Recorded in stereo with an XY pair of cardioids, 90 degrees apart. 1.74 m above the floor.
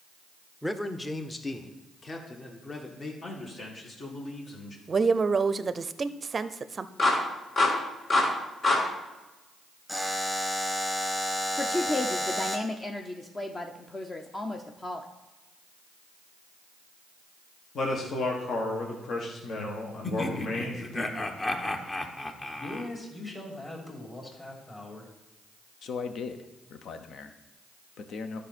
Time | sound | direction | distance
0.6 | a man speaking | 5° left | 0.7 m
3.2 | a man speaking | 60° left | 2 m
4.9 | a woman speaking | 35° right | 0.5 m
7.0 | a clap | 50° left | 3 m
9.9 | a buzzer | 5° left | 1.8 m
11.6 | a woman speaking | 25° left | 0.7 m
17.8 | a man speaking | 65° left | 1.6 m
20.0 | laughter | 30° left | 1.3 m
22.5 | a man speaking | 25° left | 2.5 m
25.8 | a man speaking | 70° left | 0.9 m